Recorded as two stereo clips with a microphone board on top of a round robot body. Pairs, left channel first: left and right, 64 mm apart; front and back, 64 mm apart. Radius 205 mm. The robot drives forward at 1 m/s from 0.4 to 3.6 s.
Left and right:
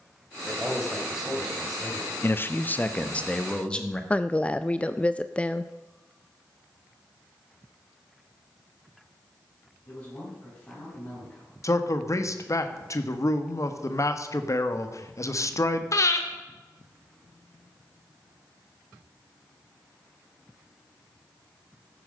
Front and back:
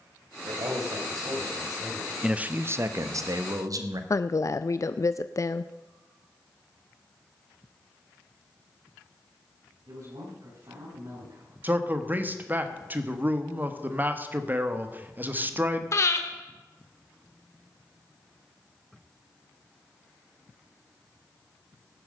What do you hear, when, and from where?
0.5 s a man speaking: 170° right, 3.5 m; by 2.1 s 175° right, 5.5 m
2.2 s a man speaking: 105° left, 0.9 m; by 4.0 s 165° left, 1.7 m
4.1 s a woman speaking: 20° left, 0.6 m
9.9 s a man speaking: 160° left, 8 m
11.6 s a man speaking: 120° left, 1.6 m
15.9 s breathing: 45° left, 1.3 m